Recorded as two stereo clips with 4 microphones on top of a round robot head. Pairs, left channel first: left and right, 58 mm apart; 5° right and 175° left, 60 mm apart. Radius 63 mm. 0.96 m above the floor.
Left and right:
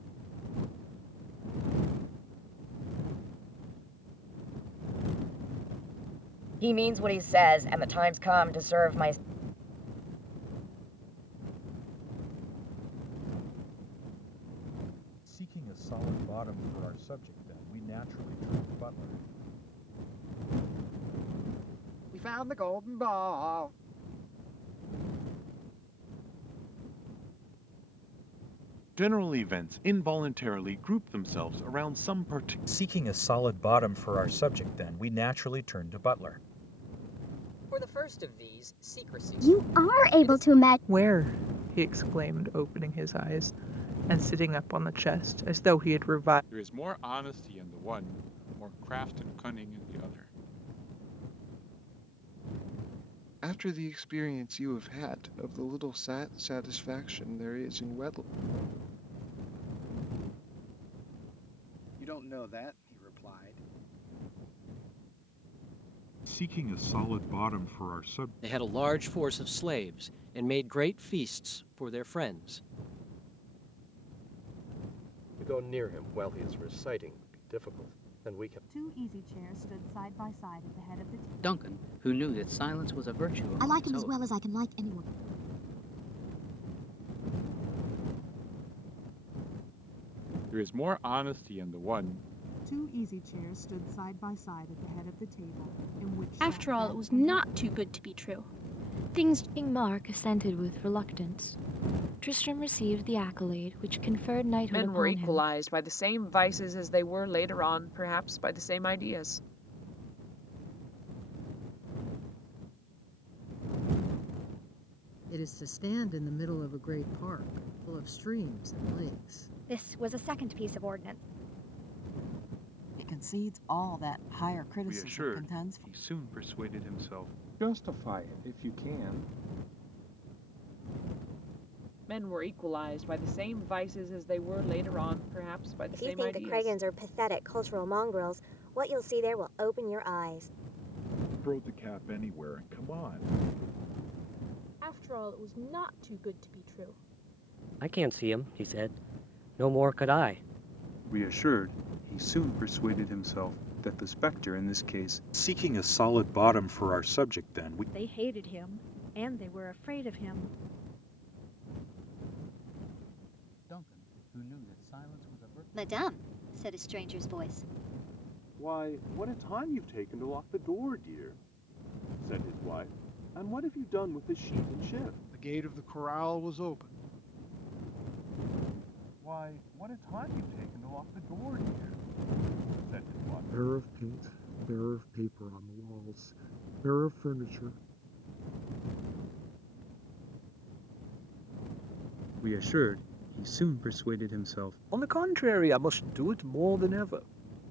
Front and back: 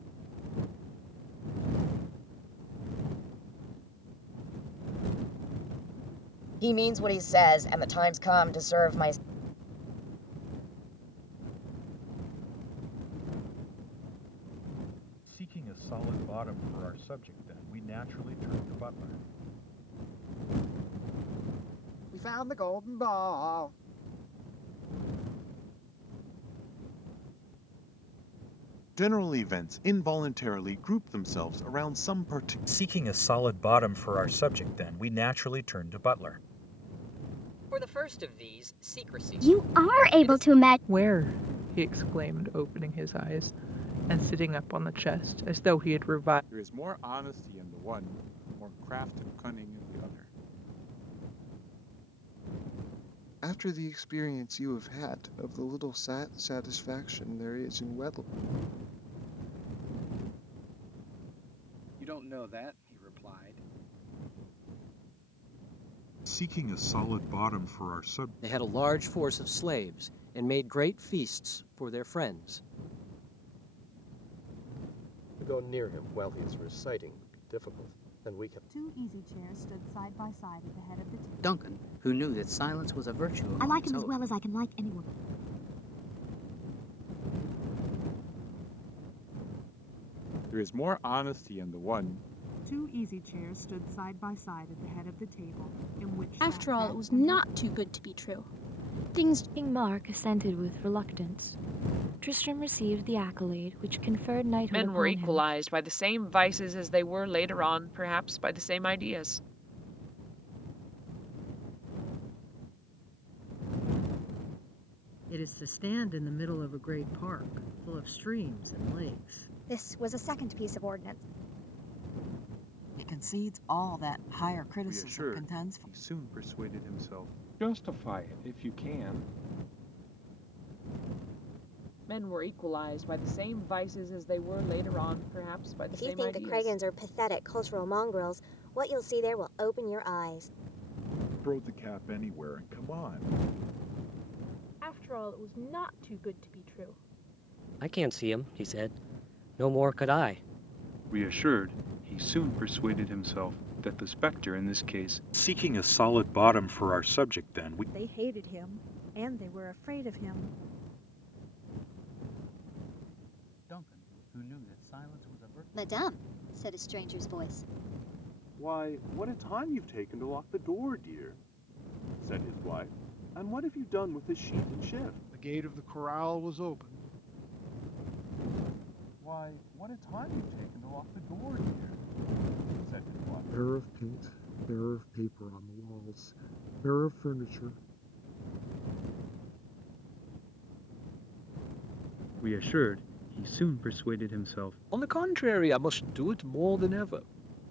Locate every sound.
6.6 s a woman speaking: 25° right
15.3 s a man speaking: 55° left
22.1 s a man speaking: 20° right
29.0 s a man speaking: 30° right
32.7 s a man speaking: 40° left
37.7 s a man speaking: 100° left
39.4 s a woman speaking: 100° left
40.9 s a woman speaking: 130° right
46.5 s a man speaking: 165° left
53.4 s a man speaking: 15° right
62.0 s a man speaking: 125° left
66.3 s a man speaking: 25° left
68.4 s a man speaking: straight ahead
75.4 s a man speaking: 10° right
78.7 s a woman speaking: 5° left
81.4 s a man speaking: 25° left
83.6 s a woman speaking: 65° right
90.5 s a man speaking: 35° right
92.7 s a woman speaking: 50° left
96.4 s a woman speaking: 10° right
99.6 s a woman speaking: 140° left
104.7 s a woman speaking: 100° left
115.3 s a woman speaking: 50° left
119.7 s a woman speaking: 30° right
123.0 s a woman speaking: 40° left
124.9 s a man speaking: 150° right
127.6 s a man speaking: 90° right
132.1 s a woman speaking: 10° right
135.9 s a woman speaking: 40° right
141.4 s a man speaking: 35° left
144.8 s a woman speaking: 75° right
147.8 s a man speaking: 105° right
151.1 s a man speaking: 110° left
155.3 s a man speaking: 50° left
157.9 s a woman speaking: 145° left
163.7 s a man speaking: 45° left
165.7 s a woman speaking: 10° right
168.6 s a man speaking: 40° left
175.3 s a man speaking: 135° left
179.2 s a man speaking: 30° right
183.5 s a man speaking: 45° right
192.4 s a man speaking: 70° right
194.9 s a man speaking: 90° right